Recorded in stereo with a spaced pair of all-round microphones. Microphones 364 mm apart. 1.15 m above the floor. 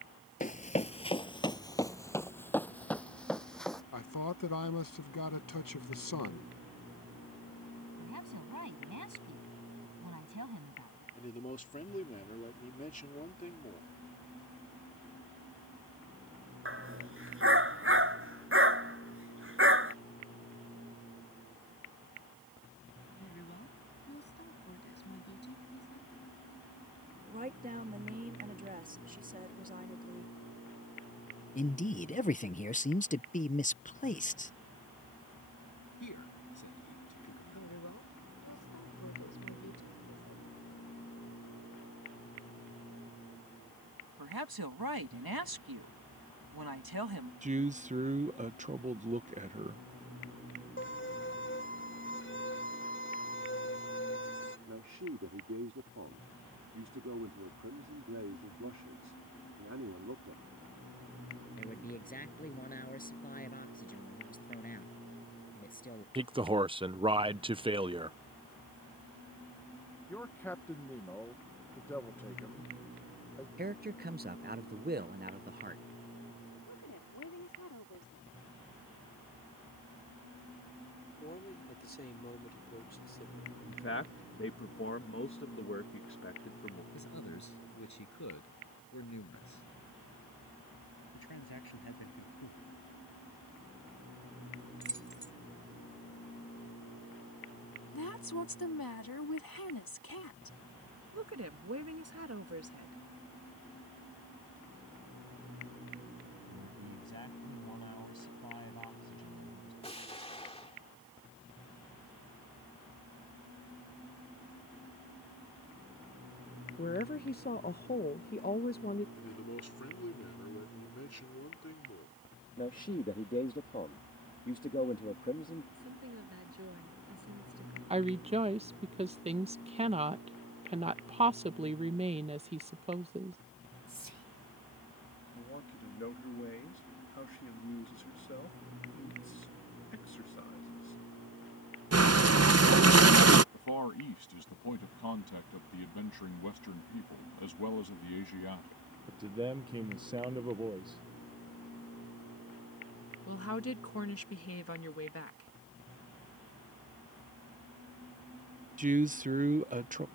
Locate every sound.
0.4 s running footsteps: 20° left (ahead or behind); by 3.8 s centre (ahead or behind)
3.9 s a man speaking: 65° left (ahead or behind)
8.0 s a woman speaking: 55° right (ahead or behind)
11.2 s a man speaking: 20° left (ahead or behind)
16.6 s a dog barking: 35° right (ahead or behind)
23.1 s a woman speaking: 30° left (ahead or behind)
27.3 s a woman speaking: 25° right (ahead or behind)
31.6 s a man speaking: 20° left (ahead or behind)
36.0 s a man speaking: 55° left (ahead or behind)
37.5 s a woman speaking: 55° left (ahead or behind)
44.2 s a woman speaking: 75° right (ahead or behind)
47.4 s a man speaking: 20° right (ahead or behind)
50.8 s a violin: 30° left (ahead or behind)
54.7 s a man speaking: 45° right (ahead or behind)
61.6 s a man speaking: 25° left (ahead or behind)
66.2 s a man speaking: 15° right (ahead or behind)
70.1 s a man speaking: 5° left (ahead or behind)
73.6 s a man speaking: 25° right (ahead or behind)
76.7 s a woman speaking: 65° left (ahead or behind)
81.2 s a man speaking: 25° left (ahead or behind)
83.6 s a man speaking: 35° left (ahead or behind)
86.9 s a man speaking: 50° left (ahead or behind)
91.1 s a man speaking: 80° left
94.8 s keys jangling: 50° right (ahead or behind)
97.9 s a woman speaking: 70° left (ahead or behind)
101.1 s a woman speaking: 40° right (ahead or behind)
106.5 s a man speaking: 80° right
109.8 s an explosion: 15° left (ahead or behind)
116.8 s a woman speaking: 25° left (ahead or behind)
119.2 s a man speaking: 40° left (ahead or behind)
122.6 s a man speaking: 20° left (ahead or behind)
125.8 s a woman speaking: 40° right (ahead or behind)
127.9 s a woman speaking: 15° right (ahead or behind)
133.9 s whispering: 65° right (ahead or behind)
135.3 s a man speaking: 35° left (ahead or behind)
141.9 s breathing: 45° right (ahead or behind)
143.5 s a man speaking: 80° left
149.1 s a man speaking: 15° right (ahead or behind)
153.3 s a woman speaking: 40° left (ahead or behind)
158.8 s a man speaking: 20° right (ahead or behind)